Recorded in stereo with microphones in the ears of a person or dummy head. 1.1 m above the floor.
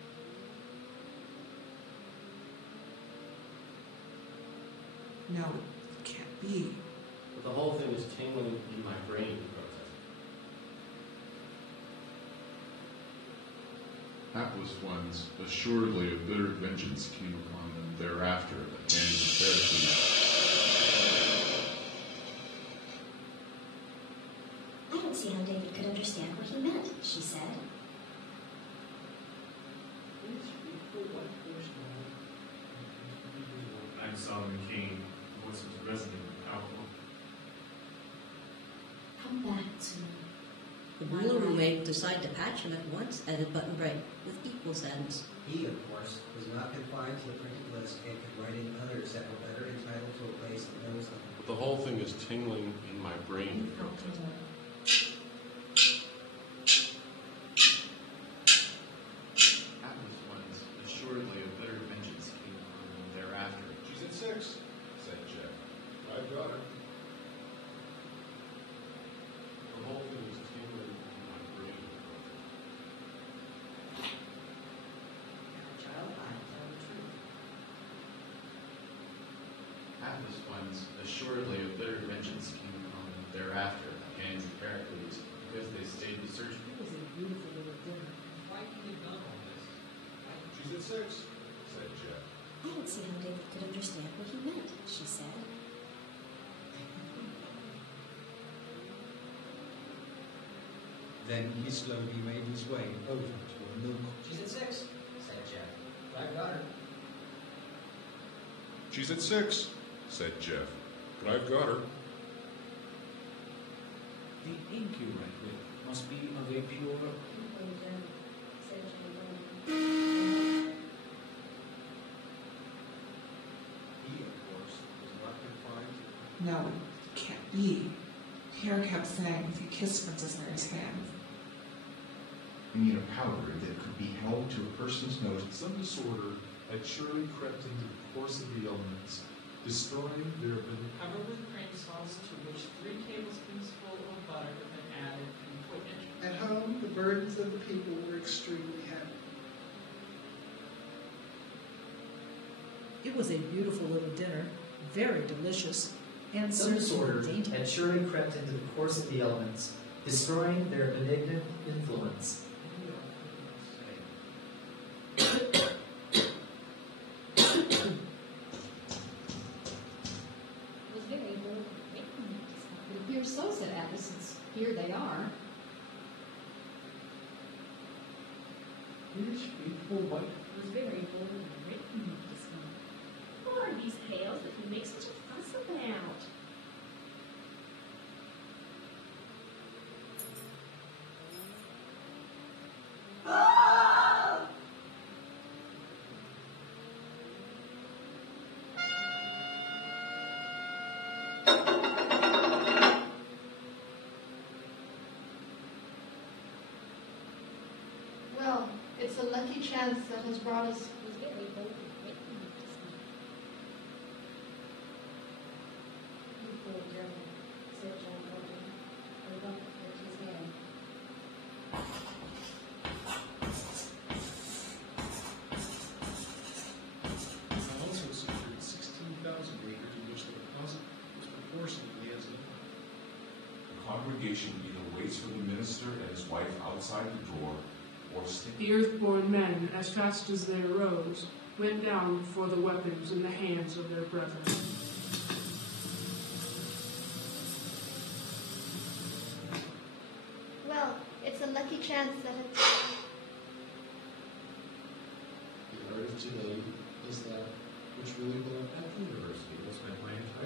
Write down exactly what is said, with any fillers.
No, it can't be. But the whole thing is tingling in my brain. Hapless ones, assuredly a bitter vengeance came upon them thereafter at the hands of Pericles. I don't see how David could understand what he meant, she said. I'm Solomon Kane. Voice was resonant and powerful. Come back to me. The wheeler roommate decided to patch him at once and hit button break with equal sadness. He, of course, was not confined to the printed list and could write in others that were better entitled to a place than those of them. But the whole thing is tingling in my brain. Hapless ones, assuredly a bitter vengeance came upon them thereafter. She's at six, said Jeff. I've got her. The whole thing is tingling in my brain. Child, I tell the truth. Hapless ones, assuredly a bitter vengeance came upon them thereafter at the hands of Pericles, because they stayed to search. It was a beautiful little dinner. Why did you done all this? She's at six, said Jeff. I don't see how David could understand what he meant, she said. Then he slowly made his way over to a milk. She's at six, said Jeff. I've got her. She's at six, said Jeff. But I've got her. The ink you write with must be of a pure... He, of course, was not confined. No, it can't be. Pierre kept saying if he kissed Princess Mary's hand. You mean a powder that could be held to a person's nose. Some disorder had surely crept into the course of the elements, destroying their ability. Cover with cream sauce, to which three tablespoonsful of butter have been added and put in. At home, the burdens of the people were extremely heavy. It was a beautiful little dinner, very delicious, and some disorder had surely crept into the course of the elements, destroying their benignant influence. It appears so, said Atlas, since here they are. These people, what? It was very bold and written this month. What are these tales that you make such a fuss about? Ah! Well, it's a lucky chance that has brought us. Either waits for the minister and his wife outside the door, or stands. The earth-born men, as fast as they arose, went down before the weapons in the hands of their brethren. Well, it's a lucky chance that it's... The art of today is that which really belongs at the university. What's my plan?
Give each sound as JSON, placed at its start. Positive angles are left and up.
{"t": 5.3, "sound": "a woman speaking", "side_deg": -65, "distance_m": 0.6}
{"t": 7.4, "sound": "a man speaking", "side_deg": -55, "distance_m": 1.2}
{"t": 14.3, "sound": "a man speaking", "side_deg": -20, "distance_m": 0.5}
{"t": 18.9, "sound": "a hiss", "side_deg": 45, "distance_m": 1.4}
{"t": 24.9, "sound": "a woman speaking", "side_deg": 50, "distance_m": 1.9}
{"t": 30.2, "sound": "a man speaking", "side_deg": 15, "distance_m": 2.5}
{"t": 34.0, "sound": "a man speaking", "side_deg": -65, "distance_m": 2.0}
{"t": 39.2, "sound": "a woman speaking", "side_deg": -25, "distance_m": 1.9}
{"t": 41.0, "sound": "a woman speaking", "side_deg": -45, "distance_m": 0.6}
{"t": 45.5, "sound": "a man speaking", "side_deg": 50, "distance_m": 2.0}
{"t": 51.4, "sound": "a man speaking", "side_deg": 5, "distance_m": 0.6}
{"t": 53.5, "sound": "a woman speaking", "side_deg": 0, "distance_m": 1.1}
{"t": 54.9, "sound": "ticking", "side_deg": -30, "distance_m": 0.8}
{"t": 59.8, "sound": "a man speaking", "side_deg": -10, "distance_m": 0.8}
{"t": 63.8, "sound": "a man speaking", "side_deg": -35, "distance_m": 1.4}
{"t": 69.6, "sound": "a man speaking", "side_deg": -15, "distance_m": 1.9}
{"t": 73.8, "sound": "footsteps", "side_deg": 35, "distance_m": 1.9}
{"t": 75.5, "sound": "a woman speaking", "side_deg": 60, "distance_m": 1.4}
{"t": 80.0, "sound": "a man speaking", "side_deg": -15, "distance_m": 1.8}
{"t": 86.7, "sound": "a woman speaking", "side_deg": -10, "distance_m": 0.6}
{"t": 88.2, "sound": "a man speaking", "side_deg": 75, "distance_m": 2.5}
{"t": 90.5, "sound": "a man speaking", "side_deg": -55, "distance_m": 2.0}
{"t": 92.6, "sound": "a woman speaking", "side_deg": -25, "distance_m": 0.6}
{"t": 96.7, "sound": "a giggle", "side_deg": 25, "distance_m": 2.0}
{"t": 101.2, "sound": "a man speaking", "side_deg": 50, "distance_m": 0.9}
{"t": 104.2, "sound": "a man speaking", "side_deg": 25, "distance_m": 1.7}
{"t": 108.9, "sound": "a man speaking", "side_deg": 55, "distance_m": 0.6}
{"t": 114.4, "sound": "a man speaking", "side_deg": 60, "distance_m": 0.6}
{"t": 117.3, "sound": "a woman speaking", "side_deg": 75, "distance_m": 2.5}
{"t": 119.7, "sound": "an alarm", "side_deg": -75, "distance_m": 1.8}
{"t": 124.0, "sound": "a man speaking", "side_deg": 35, "distance_m": 0.6}
{"t": 126.4, "sound": "a woman speaking", "side_deg": -20, "distance_m": 0.9}
{"t": 132.7, "sound": "a man speaking", "side_deg": 75, "distance_m": 1.1}
{"t": 135.5, "sound": "a man speaking", "side_deg": 40, "distance_m": 1.6}
{"t": 140.9, "sound": "a woman speaking", "side_deg": 0, "distance_m": 1.8}
{"t": 146.2, "sound": "a woman speaking", "side_deg": 60, "distance_m": 1.3}
{"t": 153.0, "sound": "a woman speaking", "side_deg": -50, "distance_m": 0.5}
{"t": 156.5, "sound": "a man speaking", "side_deg": 45, "distance_m": 1.5}
{"t": 162.6, "sound": "a man speaking", "side_deg": -10, "distance_m": 2.5}
{"t": 165.2, "sound": "a cough", "side_deg": -85, "distance_m": 0.7}
{"t": 168.5, "sound": "knocking", "side_deg": 35, "distance_m": 0.8}
{"t": 170.9, "sound": "a woman speaking", "side_deg": -30, "distance_m": 0.8}
{"t": 172.9, "sound": "a woman speaking", "side_deg": -25, "distance_m": 0.8}
{"t": 179.1, "sound": "a man speaking", "side_deg": 10, "distance_m": 1.2}
{"t": 180.5, "sound": "a woman speaking", "side_deg": -50, "distance_m": 0.7}
{"t": 183.4, "sound": "a woman speaking", "side_deg": -65, "distance_m": 0.6}
{"t": 190.2, "sound": "keys jangling", "side_deg": 85, "distance_m": 2.0}
{"t": 193.2, "sound": "a scream", "side_deg": -10, "distance_m": 1.4}
{"t": 198.8, "sound": "a trumpet", "side_deg": -50, "distance_m": 0.6}
{"t": 201.5, "sound": "dishes clattering", "side_deg": 10, "distance_m": 1.2}
{"t": 208.3, "sound": "a woman speaking", "side_deg": 60, "distance_m": 1.8}
{"t": 211.0, "sound": "a woman speaking", "side_deg": -30, "distance_m": 0.5}
{"t": 216.4, "sound": "a woman speaking", "side_deg": -30, "distance_m": 2.0}
{"t": 221.7, "sound": "writing", "side_deg": -25, "distance_m": 1.2}
{"t": 227.7, "sound": "a man speaking", "side_deg": -55, "distance_m": 0.7}
{"t": 233.7, "sound": "a man speaking", "side_deg": -15, "distance_m": 2.5}
{"t": 238.6, "sound": "a woman speaking", "side_deg": -80, "distance_m": 0.7}
{"t": 244.4, "sound": "a running tap", "side_deg": 40, "distance_m": 0.6}
{"t": 250.6, "sound": "a woman speaking", "side_deg": 35, "distance_m": 0.5}
{"t": 252.5, "sound": "breathing", "side_deg": -50, "distance_m": 1.0}
{"t": 255.7, "sound": "a man speaking", "side_deg": -25, "distance_m": 0.9}
{"t": 258.7, "sound": "a man speaking", "side_deg": -75, "distance_m": 1.2}